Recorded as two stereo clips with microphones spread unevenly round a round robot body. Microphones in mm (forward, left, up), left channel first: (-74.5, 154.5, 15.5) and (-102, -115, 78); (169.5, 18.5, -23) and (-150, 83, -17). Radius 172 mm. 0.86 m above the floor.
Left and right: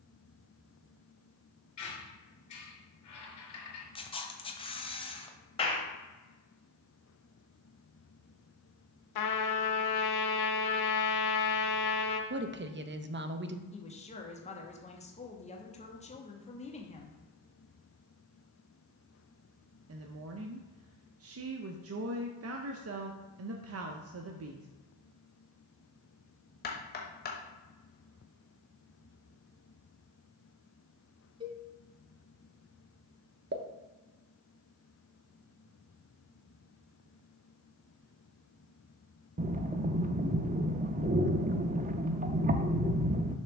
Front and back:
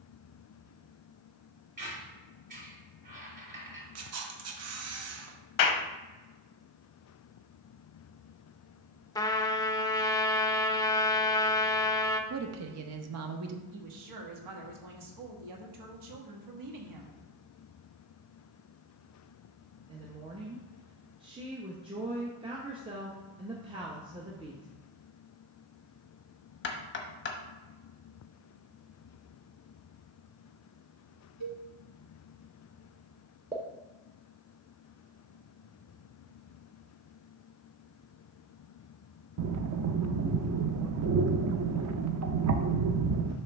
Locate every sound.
1.8 s a squeak: 105° left, 3.5 m
4.0 s a camera shutter: 140° left, 1.1 m
5.6 s a clap: 15° left, 0.7 m
9.2 s a trumpet: 65° left, 0.7 m
12.3 s a woman speaking: 150° right, 0.7 m
13.7 s a woman speaking: 145° left, 1.3 m
19.9 s a woman speaking: 120° right, 0.7 m
26.6 s knocking: 40° left, 1.0 m
31.4 s a cowbell: 155° right, 1.3 m
33.5 s a pop: 120° right, 0.9 m
39.4 s breathing: 150° right, 0.5 m